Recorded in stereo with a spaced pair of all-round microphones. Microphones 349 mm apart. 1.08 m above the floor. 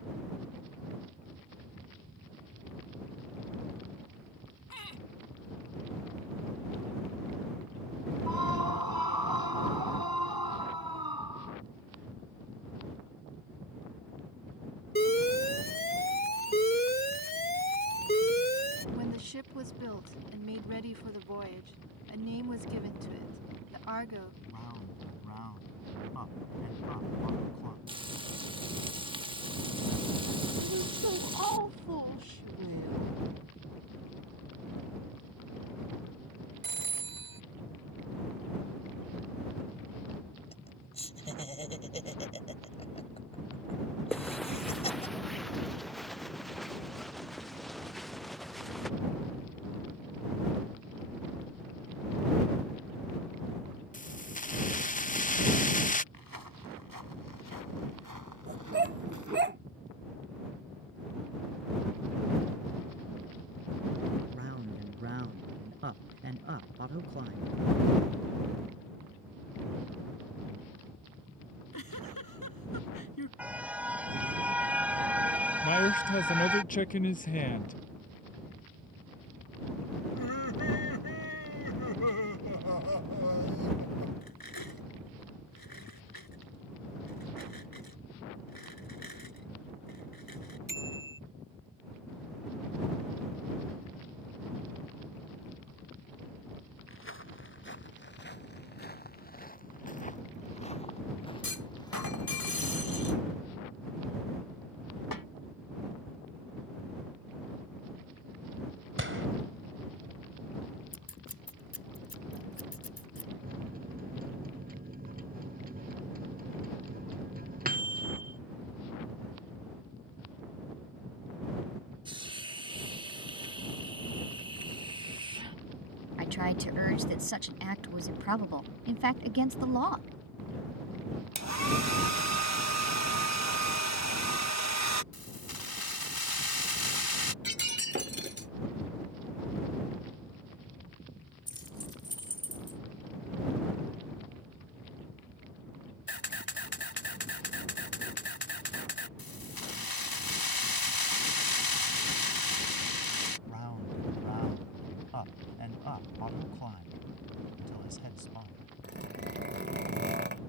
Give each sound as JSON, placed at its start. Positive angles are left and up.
{"t": 4.7, "sound": "laughter", "side_deg": 90}
{"t": 8.3, "sound": "a scream", "side_deg": -85}
{"t": 14.9, "sound": "an alarm", "side_deg": 25}
{"t": 18.9, "sound": "a woman speaking", "side_deg": -80}
{"t": 24.5, "sound": "a man speaking", "side_deg": 75}
{"t": 27.9, "sound": "frying", "side_deg": -15}
{"t": 30.6, "sound": "a woman speaking", "side_deg": -80}
{"t": 36.6, "sound": "a phone ringing", "side_deg": -80}
{"t": 40.5, "sound": "laughter", "side_deg": 15}
{"t": 44.1, "sound": "footsteps", "side_deg": 0}
{"t": 53.9, "sound": "keys jangling", "side_deg": 25}
{"t": 56.1, "sound": "footsteps", "side_deg": -70}
{"t": 58.5, "sound": "a dog barking", "side_deg": -30}
{"t": 64.3, "sound": "a man speaking", "side_deg": -35}
{"t": 71.4, "sound": "a giggle", "side_deg": 70}
{"t": 73.4, "sound": "a car horn", "side_deg": -5}
{"t": 75.6, "sound": "a man speaking", "side_deg": 25}
{"t": 80.2, "sound": "laughter", "side_deg": 85}
{"t": 84.2, "sound": "cutlery clinking", "side_deg": 85}
{"t": 90.7, "sound": "a bicycle bell", "side_deg": -65}
{"t": 96.9, "sound": "footsteps", "side_deg": 35}
{"t": 101.4, "sound": "a clunk", "side_deg": 75}
{"t": 105.1, "sound": "a snare drum", "side_deg": 65}
{"t": 109.0, "sound": "a gunshot", "side_deg": -35}
{"t": 110.9, "sound": "scissors", "side_deg": 75}
{"t": 113.4, "sound": "a microwave", "side_deg": -25}
{"t": 122.0, "sound": "a hiss", "side_deg": -15}
{"t": 126.2, "sound": "a woman speaking", "side_deg": -75}
{"t": 131.3, "sound": "a hair dryer", "side_deg": -50}
{"t": 135.1, "sound": "keys jangling", "side_deg": 80}
{"t": 137.4, "sound": "breaking glass", "side_deg": -30}
{"t": 141.5, "sound": "keys jangling", "side_deg": 10}
{"t": 146.1, "sound": "a camera shutter", "side_deg": 30}
{"t": 149.2, "sound": "keys jangling", "side_deg": 80}
{"t": 153.5, "sound": "a man speaking", "side_deg": -80}
{"t": 158.8, "sound": "a zipper", "side_deg": -30}